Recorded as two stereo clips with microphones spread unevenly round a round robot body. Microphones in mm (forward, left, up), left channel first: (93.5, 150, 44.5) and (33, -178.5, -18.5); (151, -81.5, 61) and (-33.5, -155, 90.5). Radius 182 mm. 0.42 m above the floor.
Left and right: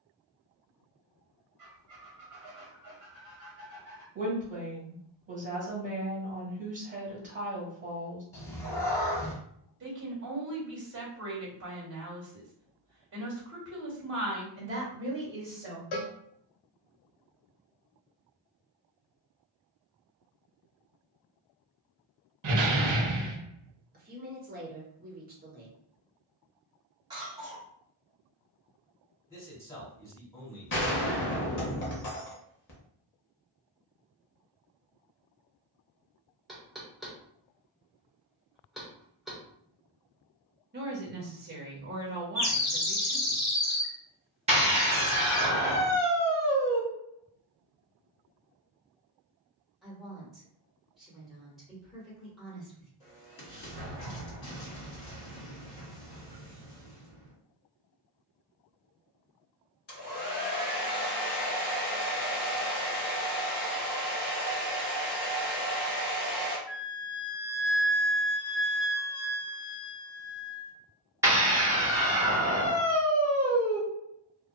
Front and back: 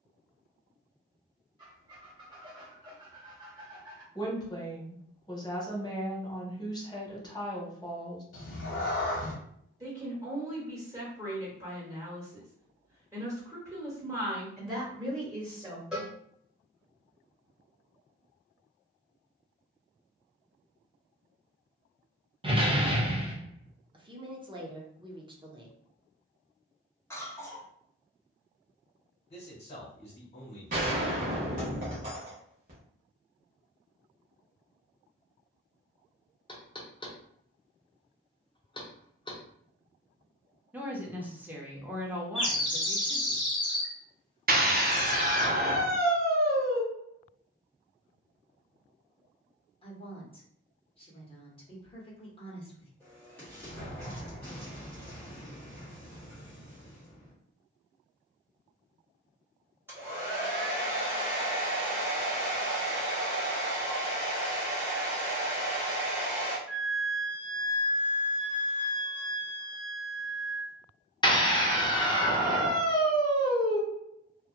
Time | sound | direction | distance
1.6 | a squeak | 85° right | 1.4 m
4.2 | a woman speaking | 45° right | 1.4 m
8.3 | a cat meowing | 5° right | 0.8 m
9.8 | a woman speaking | 80° right | 1.7 m
14.6 | a woman speaking | 75° right | 1.7 m
15.9 | a cowbell | 110° left | 1.2 m
22.4 | a door slam | 90° right | 0.8 m
23.9 | a woman speaking | 90° right | 0.9 m
27.1 | a cough | 40° right | 1.4 m
29.3 | a man speaking | 10° right | 1.8 m
30.7 | a gunshot | 140° left | 0.7 m
36.5 | knocking | 25° right | 0.7 m
40.7 | a woman speaking | 70° right | 1.0 m
42.4 | a bird | 25° left | 1.5 m
44.5 | a scream | 140° right | 1.0 m
49.8 | a woman speaking | 20° right | 1.4 m
53.0 | an explosion | 80° left | 1.5 m
59.9 | a hair dryer | 115° left | 1.4 m
66.7 | a flute | 95° left | 1.0 m
71.2 | a scream | 30° right | 1.2 m